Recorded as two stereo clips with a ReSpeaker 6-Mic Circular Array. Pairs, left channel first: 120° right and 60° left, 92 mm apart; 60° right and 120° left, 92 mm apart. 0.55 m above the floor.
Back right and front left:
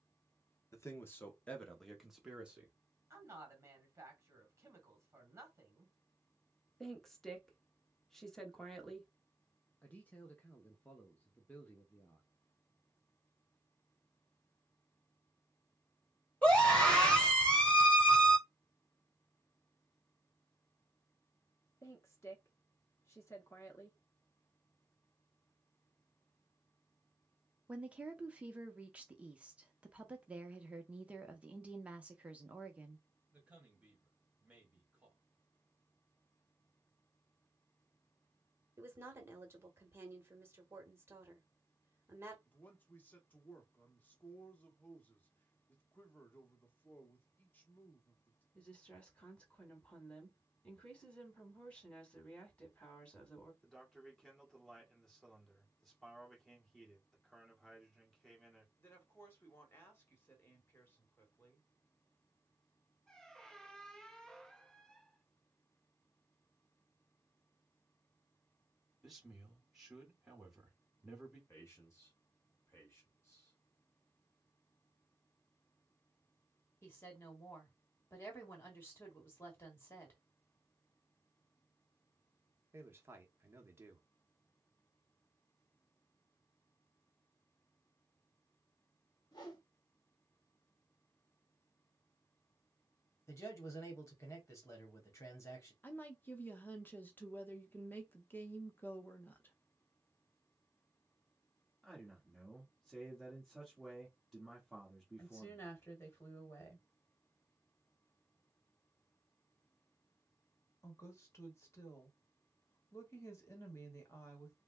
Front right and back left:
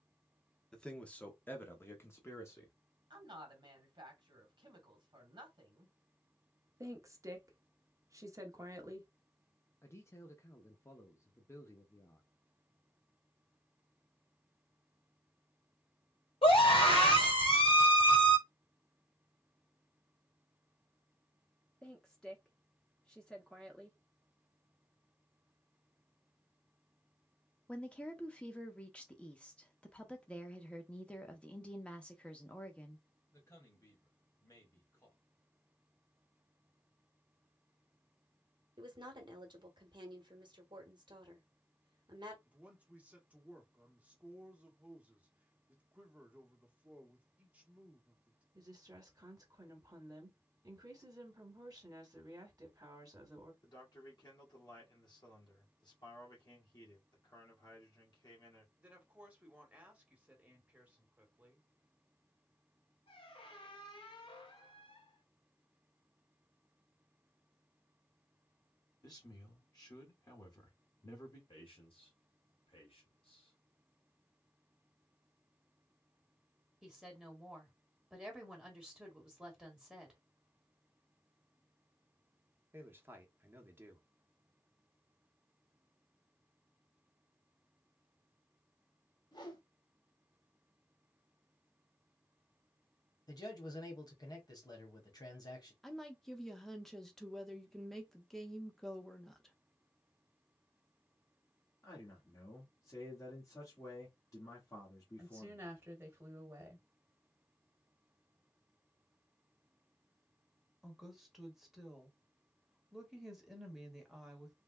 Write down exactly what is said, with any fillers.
The thing was so evidently a conspiracy. I'm not a manufacturer of chemicals for nothing. Thanks, Dick, she said quietly. A detailed account then follows of the building of the ark. Thanks, Dick, she said quietly. When the caribou fever reached the east, the public there had heard neither of the Indian massacres in Oregon. The cunning beaver may be caught. He was not an eligible companion for Mister Wharton's daughter. A mat- At once we set to work on the scores of hoses that quivered over the floor with each move of the... Is the stress consequent upon them? Increases in proportion as the reactive powers of the orb. The doctor rekindled the light in the cylinder. The spiral became heated. The current of hydrogen came in it. Then of course we won't ask you, said Anne Pearson quickly. This meal should, however, never be... Patience, patience. He said no more, but everyone understood what was left unsaid. Sailors fight, I know they do. The judge was unable to connect this letter with the transaction. I might give you a hunch as to whether you can make the game go or not. I do not know, save that in such way did my fathers before me. And soon after they flew away. Uncle stood still, looking his enemy in the eye with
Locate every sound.
0.7 s a man speaking: 135° right, 0.8 m; by 2.7 s 10° right, 1.0 m
3.1 s a woman speaking: 110° left, 1.5 m
6.8 s a woman speaking: 155° left, 0.9 m
9.8 s a man speaking: 70° right, 0.6 m
16.4 s a scream: 45° right, 2 m
21.8 s a woman speaking: 135° right, 0.7 m
27.7 s a woman speaking: 5° left, 0.7 m
33.3 s a man speaking: 10° right, 1.9 m
38.8 s a woman speaking: 115° left, 1.3 m
42.5 s a man speaking: 175° right, 1.1 m
48.5 s a woman speaking: 170° left, 1.4 m
53.6 s a man speaking: 35° right, 1.9 m
58.8 s a woman speaking: 170° right, 1.4 m
63.1 s a squeak: 35° right, 0.8 m
69.0 s a man speaking: 30° right, 1.9 m
71.5 s a man speaking: 60° right, 1.9 m
76.8 s a woman speaking: 165° right, 1.4 m
82.7 s a man speaking: 85° left, 0.9 m
89.3 s a whoosh: 90° right, 1.2 m
93.3 s a man speaking: 80° right, 1.5 m
95.8 s a woman speaking: 145° right, 0.8 m
101.8 s a man speaking: 35° right, 1.3 m
105.2 s a woman speaking: 175° right, 1.4 m
110.8 s a woman speaking: 155° right, 1.3 m